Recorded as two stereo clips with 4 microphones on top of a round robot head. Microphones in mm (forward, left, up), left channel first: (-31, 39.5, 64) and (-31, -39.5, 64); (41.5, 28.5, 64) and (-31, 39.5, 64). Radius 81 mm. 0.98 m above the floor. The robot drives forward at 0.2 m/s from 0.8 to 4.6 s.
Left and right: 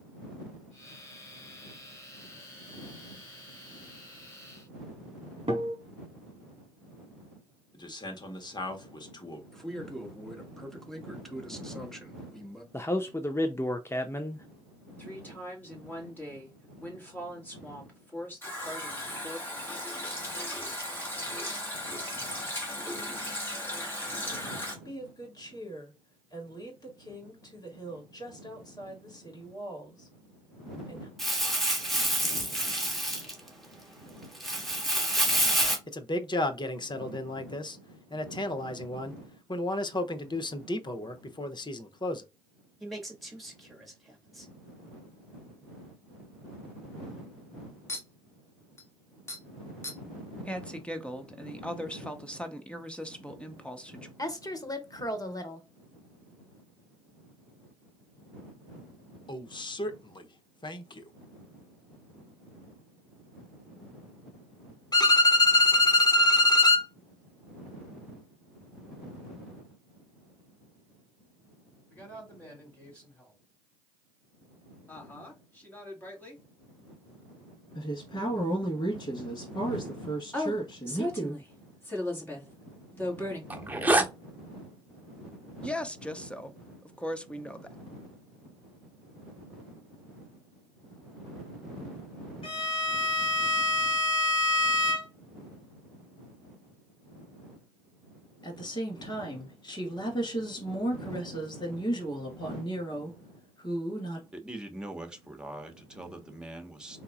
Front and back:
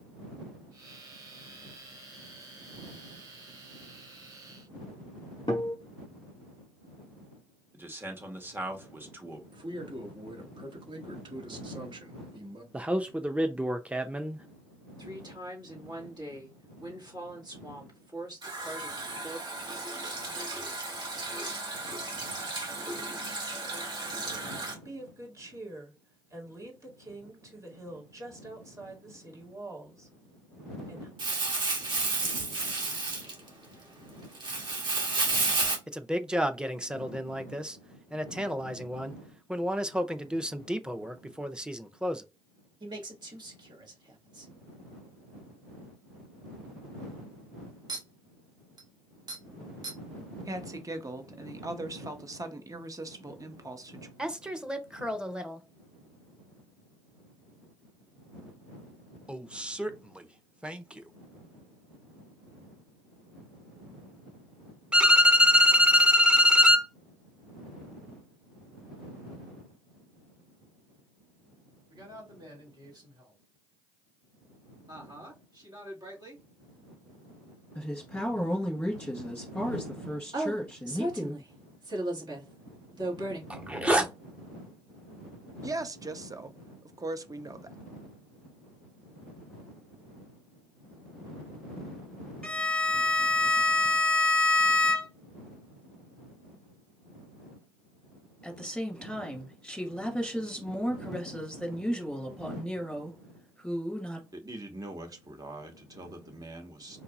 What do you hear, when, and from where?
5.5 s a guitar: 55° right, 0.8 m
7.7 s a man speaking: 115° left, 1.4 m
9.5 s a man speaking: 175° left, 1.2 m
12.7 s a man speaking: 115° left, 0.6 m
15.0 s a woman speaking: 155° left, 2.5 m
18.4 s a running tap: 155° left, 2 m
24.9 s a woman speaking: 130° left, 2 m
31.2 s crumpling: straight behind, 1.5 m
35.9 s a man speaking: 95° left, 0.7 m
42.8 s a man speaking: straight behind, 1.9 m
47.9 s a clink: 145° left, 1.1 m
50.5 s a woman speaking: 165° left, 0.8 m
54.2 s a woman speaking: 95° left, 1.1 m
59.3 s a woman speaking: 95° left, 0.7 m
64.9 s a violin: 100° left, 0.8 m
71.9 s a man speaking: 165° left, 3 m
74.9 s a woman speaking: 160° left, 2.5 m
77.8 s a woman speaking: 70° left, 1.3 m
80.3 s a woman speaking: 155° left, 2 m
83.5 s a zipper: 135° right, 0.9 m
85.6 s a woman speaking: 165° left, 0.7 m
92.4 s a violin: 70° left, 1.3 m
98.4 s a woman speaking: 75° left, 1.8 m
104.3 s a man speaking: 170° right, 1.1 m